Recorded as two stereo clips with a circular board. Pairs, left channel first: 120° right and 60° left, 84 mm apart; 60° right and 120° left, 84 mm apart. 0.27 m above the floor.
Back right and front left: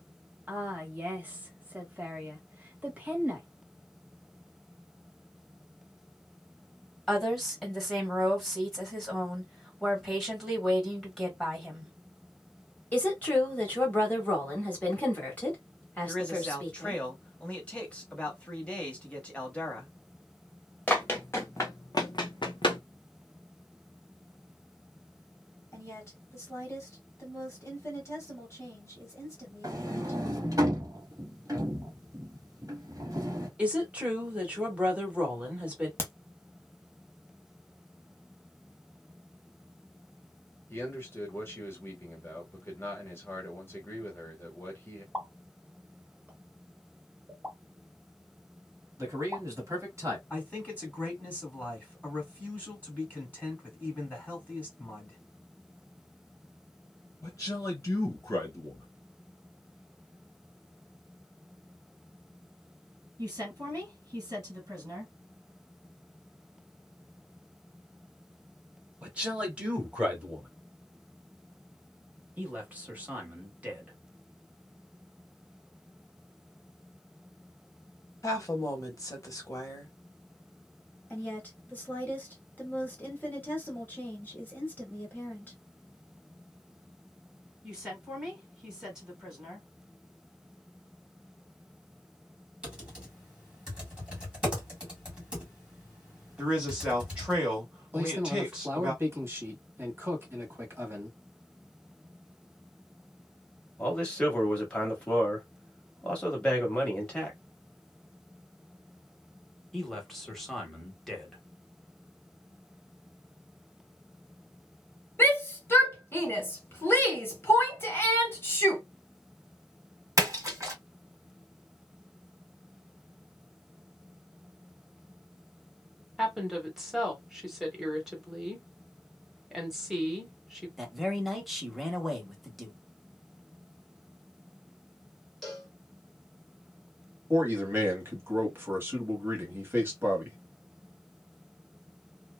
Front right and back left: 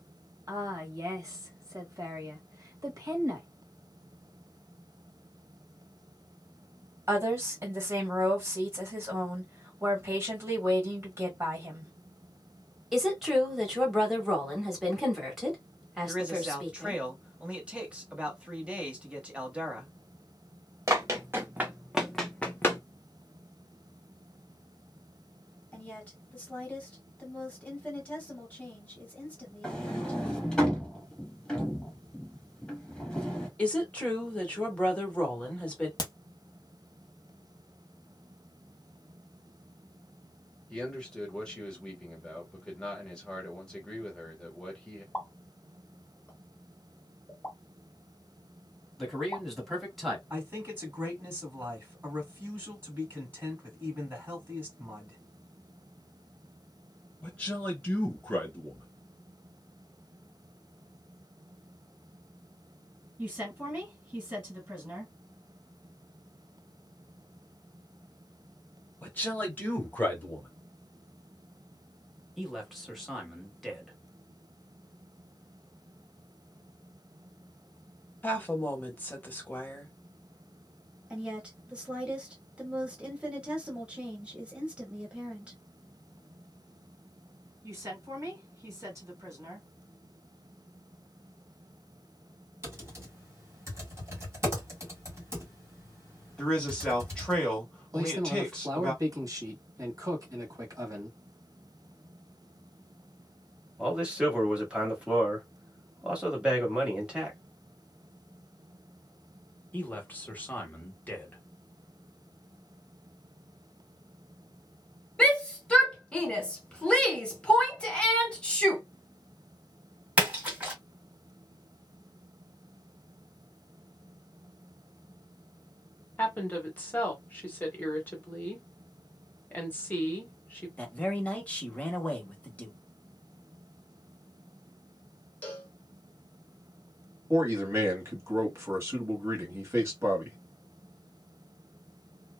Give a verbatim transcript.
Ah, yes, said Faria, the penknife. Others, in the same row of seats as his own, were impatiently waiting to get by him. Is it true that your brother Roland has been converted? Asked there is the first a south speaker. Trail, only it takes about three days to get to Eldara. And yet, the slightest, the most infinitesimal change is instantly apparent. Is it true that your brother Roland has been... He understood what she was weeping about, but could not in his heart at once agree with her that what he... The Korean is the perfect type. I think it's a greatness of life, a refusal to be content with even the healthiest mud. What shall I do? Cried the woman. You sent for me? He said to the prisoner. What shall I do? Cried the woman. He left Sir Simon dead. Half a moment, said the squire. And yet, the slightest, the most infinitesimal change is instantly apparent. You sent for me? He said to the prisoner. There is a south trail, only it takes on a floured baking sheet and cook in a quick oven. All this silver was upon the floor, also the bag of money intact. He left Sir Simon dead. Mister Penis, please point and shoot. Happened of itself, she said irritably. And see, she... That very night she ran away with the Duke. Before either man could grope for a suitable greeting, he faced Bobby.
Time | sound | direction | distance
0.5 | a woman speaking | 120° left | 1.2 m
7.1 | a woman speaking | 150° left | 1.8 m
12.9 | a woman speaking | 155° right | 1.3 m
16.1 | a man speaking | 175° right | 1.0 m
20.9 | running footsteps | 170° left | 1.0 m
25.7 | a woman speaking | 115° right | 1.4 m
29.6 | a sliding door | 20° left | 1.0 m
33.6 | a woman speaking | straight ahead | 1.2 m
36.0 | a crack | 60° right | 0.8 m
40.7 | a man speaking | 125° right | 1.1 m
45.1 | a pop | 5° right | 0.9 m
49.0 | a man speaking | 30° left | 1.4 m
50.3 | a man speaking | 170° left | 1.5 m
57.2 | a man speaking | 125° right | 1.7 m
63.2 | a woman speaking | 55° left | 1.9 m
69.0 | a man speaking | 10° right | 1.2 m
72.4 | a man speaking | 30° left | 1.0 m
78.2 | a woman speaking | 115° right | 1.1 m
81.1 | a woman speaking | 170° right | 1.2 m
87.6 | a woman speaking | 135° left | 1.7 m
92.6 | typing on a keyboard | 130° left | 1.7 m
96.4 | a man speaking | 5° left | 0.9 m
97.9 | a man speaking | 110° left | 1.2 m
103.8 | a man speaking | 175° right | 1.2 m
109.7 | a man speaking | 35° right | 1.0 m
115.2 | a shout | 120° right | 1.0 m
120.2 | a splash | 60° left | 1.9 m
126.2 | a woman speaking | 20° right | 1.1 m
130.8 | a man speaking | 25° right | 0.9 m
135.4 | a cowbell | 40° right | 1.2 m
137.3 | a man speaking | 100° left | 1.5 m